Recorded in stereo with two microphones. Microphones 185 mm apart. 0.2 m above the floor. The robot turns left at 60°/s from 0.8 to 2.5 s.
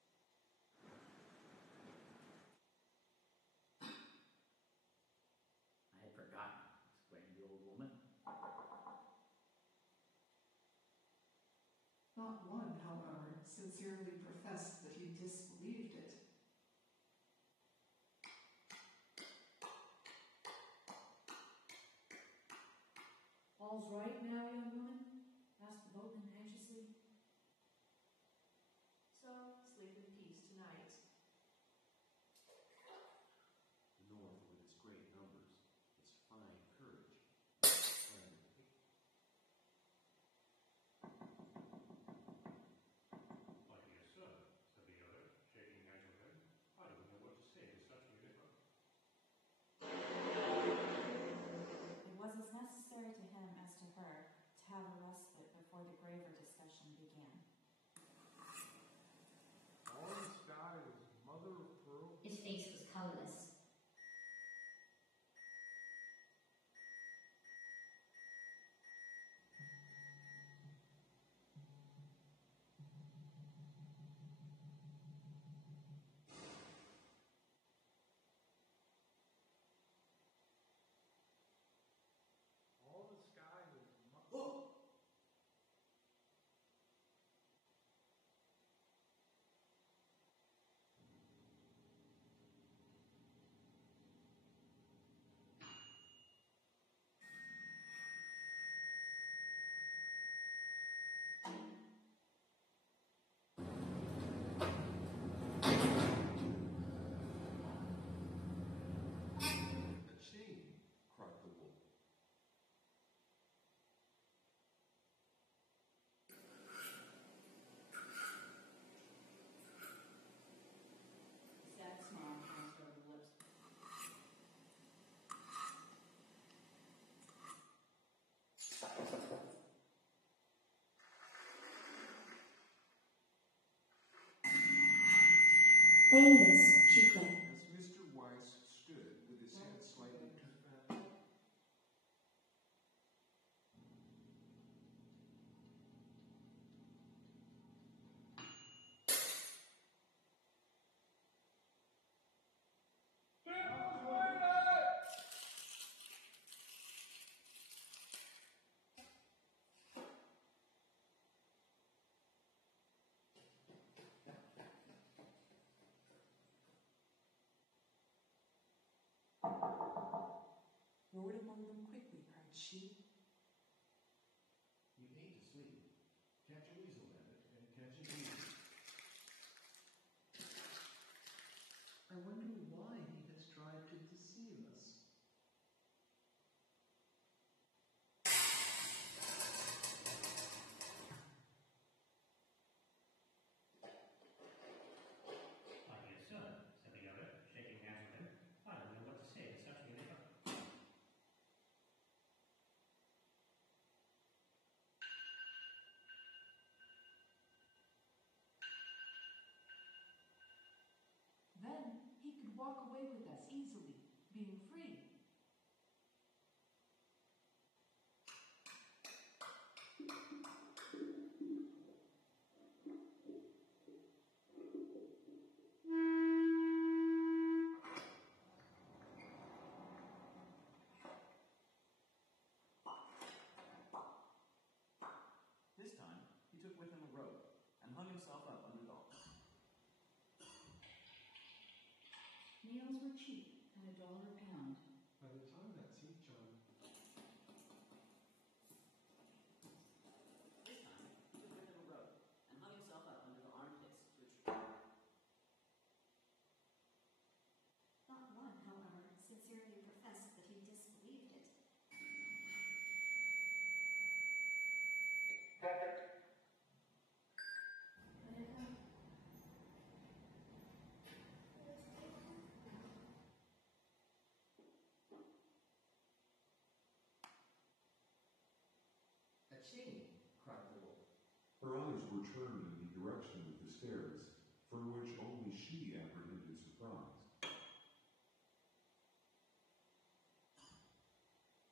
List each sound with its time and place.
3.8 s a cough: 40° left (ahead or behind), 1.4 m
5.9 s a man speaking: 10° right (ahead or behind), 2 m
8.3 s knocking: 20° left (ahead or behind), 1.4 m
12.2 s a woman speaking: 45° left (ahead or behind), 2 m
18.2 s a clap: 70° right (ahead or behind), 3 m
23.6 s a woman speaking: 55° right (ahead or behind), 3 m
29.1 s a woman speaking: 35° left (ahead or behind), 1.8 m
32.4 s a splash: 55° right (ahead or behind), 4 m
34.0 s a man speaking: 30° left (ahead or behind), 1.4 m
37.6 s breaking glass: 25° right (ahead or behind), 0.5 m
41.0 s knocking: 15° right (ahead or behind), 0.9 m
43.7 s a man speaking: 40° left (ahead or behind), 2 m
49.8 s a whoosh: 35° left (ahead or behind), 1.8 m
52.0 s a woman speaking: 30° left (ahead or behind), 1.3 m
58.0 s cutlery clinking: 15° right (ahead or behind), 0.6 m
59.9 s a man speaking: 25° right (ahead or behind), 1.5 m
62.2 s a woman speaking: 40° left (ahead or behind), 2 m
64.0 s a ringtone: 80° right, 4 m
69.4 s a phone buzzing: 30° right (ahead or behind), 1.8 m
76.3 s an explosion: 75° right (ahead or behind), 4 m
82.8 s a man speaking: 5° left (ahead or behind), 2.5 m
84.3 s a shout: 20° right (ahead or behind), 2.5 m
91.0 s a microwave: 75° right (ahead or behind), 4 m
97.2 s an alarm: 45° left (ahead or behind), 1.4 m
101.5 s a snare drum: 20° left (ahead or behind), 1.1 m
103.6 s a buzzer: centre (ahead or behind), 1.1 m
110.1 s a man speaking: 5° left (ahead or behind), 1.3 m
116.3 s cutlery clinking: 50° right (ahead or behind), 2.5 m
121.6 s a woman speaking: 40° right (ahead or behind), 1.9 m
123.4 s cutlery clinking: 5° right (ahead or behind), 0.7 m
128.6 s breaking glass: 15° left (ahead or behind), 1.6 m
131.0 s a sliding door: 15° left (ahead or behind), 0.7 m
134.4 s an alarm: 15° left (ahead or behind), 0.8 m
136.1 s a woman speaking: 20° left (ahead or behind), 2 m
137.4 s a man speaking: 15° right (ahead or behind), 1.2 m
139.5 s a man speaking: 55° right (ahead or behind), 3.5 m
140.9 s a snare drum: 10° right (ahead or behind), 0.8 m
143.7 s a microwave: 30° left (ahead or behind), 1.2 m
149.1 s breaking glass: 65° left (ahead or behind), 1.6 m
153.5 s a shout: 40° right (ahead or behind), 4 m
155.0 s chopping: 40° left (ahead or behind), 0.7 m
159.0 s chopping: 50° left (ahead or behind), 1.4 m
163.3 s running footsteps: 30° left (ahead or behind), 2.5 m; by 166.8 s 85° left, 2.5 m
169.4 s knocking: 30° right (ahead or behind), 1.1 m
171.1 s a woman speaking: 5° left (ahead or behind), 1.2 m
175.0 s a man speaking: 25° left (ahead or behind), 3.5 m
178.0 s crumpling: 60° left (ahead or behind), 0.8 m
180.3 s crumpling: 65° left (ahead or behind), 0.9 m
182.1 s a woman speaking: 15° right (ahead or behind), 2.5 m
188.2 s frying: 75° left (ahead or behind), 1.6 m
193.7 s dishes clattering: 50° left (ahead or behind), 4 m
195.9 s a man speaking: 70° right (ahead or behind), 4 m
200.0 s a microwave: 35° right (ahead or behind), 1.5 m
205.0 s an alarm: 20° right (ahead or behind), 2.5 m
211.6 s a woman speaking: centre (ahead or behind), 1.5 m
218.3 s a clap: 45° left (ahead or behind), 3.5 m
220.0 s boiling: 75° left (ahead or behind), 1.9 m
225.8 s a flute: 50° right (ahead or behind), 1.4 m
227.7 s a sliding door: 15° left (ahead or behind), 1.1 m
232.8 s a pop: 50° left (ahead or behind), 2.5 m
235.8 s a man speaking: 20° left (ahead or behind), 1.0 m
239.1 s a cough: 10° left (ahead or behind), 2.5 m
240.8 s typing on a keyboard: 60° left (ahead or behind), 3.5 m
242.6 s a woman speaking: 65° left (ahead or behind), 2.5 m
245.2 s a man speaking: 5° right (ahead or behind), 2 m
246.7 s writing: 30° left (ahead or behind), 1.7 m
250.6 s a man speaking: 35° left (ahead or behind), 1.9 m
254.5 s a thud: 45° left (ahead or behind), 1.3 m
258.1 s a woman speaking: 35° left (ahead or behind), 1.7 m
261.9 s an alarm: 30° left (ahead or behind), 1.3 m
268.0 s a child speaking: 65° right (ahead or behind), 4 m
274.6 s dishes clattering: 65° right (ahead or behind), 2.5 m
277.2 s crushing: 45° right (ahead or behind), 0.6 m
279.5 s a man speaking: centre (ahead or behind), 2 m
281.6 s a man speaking: 75° right (ahead or behind), 4 m
287.4 s a piano: 80° right, 0.8 m
290.6 s a cough: centre (ahead or behind), 1.5 m